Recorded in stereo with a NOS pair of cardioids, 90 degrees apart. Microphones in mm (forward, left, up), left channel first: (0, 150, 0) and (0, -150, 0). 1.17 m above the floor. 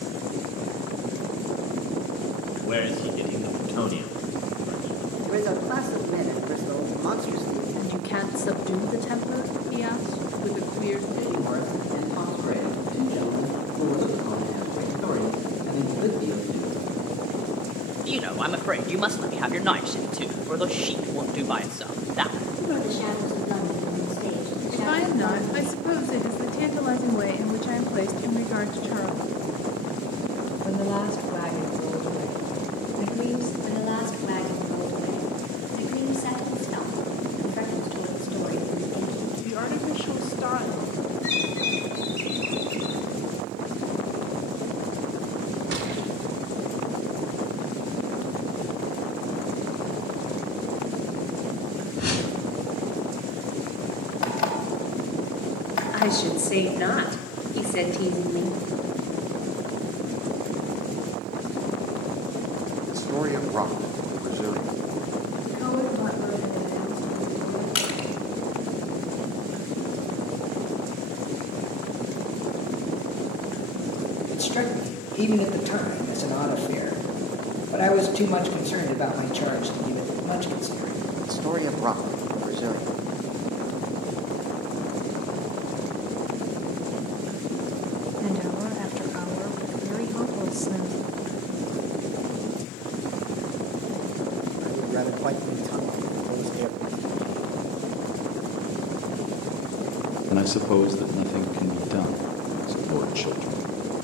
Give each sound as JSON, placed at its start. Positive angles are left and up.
{"t": 2.6, "sound": "a man speaking", "azimuth_deg": 70, "distance_m": 1.2}
{"t": 5.3, "sound": "a man speaking", "azimuth_deg": -65, "distance_m": 1.1}
{"t": 7.8, "sound": "a woman speaking", "azimuth_deg": 35, "distance_m": 0.6}
{"t": 11.2, "sound": "a man speaking", "azimuth_deg": 55, "distance_m": 1.8}
{"t": 18.1, "sound": "a man speaking", "azimuth_deg": -5, "distance_m": 0.6}
{"t": 22.6, "sound": "a woman speaking", "azimuth_deg": 55, "distance_m": 1.8}
{"t": 24.7, "sound": "a woman speaking", "azimuth_deg": 40, "distance_m": 0.8}
{"t": 30.6, "sound": "a woman speaking", "azimuth_deg": 15, "distance_m": 1.3}
{"t": 33.6, "sound": "a woman speaking", "azimuth_deg": 40, "distance_m": 2.0}
{"t": 39.4, "sound": "a woman speaking", "azimuth_deg": 70, "distance_m": 0.9}
{"t": 41.2, "sound": "a bird", "azimuth_deg": 10, "distance_m": 1.2}
{"t": 45.7, "sound": "a gunshot", "azimuth_deg": -40, "distance_m": 1.0}
{"t": 52.0, "sound": "a whoosh", "azimuth_deg": 50, "distance_m": 2.5}
{"t": 54.2, "sound": "an alarm clock", "azimuth_deg": 65, "distance_m": 2.0}
{"t": 55.9, "sound": "a woman speaking", "azimuth_deg": 35, "distance_m": 1.3}
{"t": 62.9, "sound": "a man speaking", "azimuth_deg": -10, "distance_m": 0.9}
{"t": 65.5, "sound": "a woman speaking", "azimuth_deg": 50, "distance_m": 1.7}
{"t": 67.8, "sound": "crushing", "azimuth_deg": 50, "distance_m": 2.0}
{"t": 74.3, "sound": "a man speaking", "azimuth_deg": 20, "distance_m": 1.6}
{"t": 81.3, "sound": "a man speaking", "azimuth_deg": -15, "distance_m": 0.7}
{"t": 88.2, "sound": "a woman speaking", "azimuth_deg": 0, "distance_m": 0.8}
{"t": 94.6, "sound": "a man speaking", "azimuth_deg": -40, "distance_m": 0.5}
{"t": 100.3, "sound": "a man speaking", "azimuth_deg": 65, "distance_m": 0.6}